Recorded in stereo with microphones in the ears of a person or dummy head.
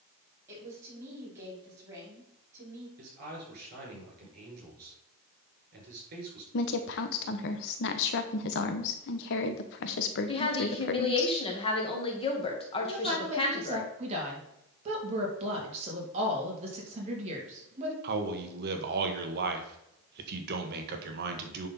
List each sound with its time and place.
0.5 s a woman speaking: 15° right (ahead or behind), 5.5 m
3.0 s a man speaking: 55° right (ahead or behind), 5.5 m
6.5 s a woman speaking: 60° left (ahead or behind), 1.2 m
10.3 s a woman speaking: 30° left (ahead or behind), 2.0 m
12.8 s a woman speaking: 35° right (ahead or behind), 3 m
18.0 s a man speaking: 55° right (ahead or behind), 1.5 m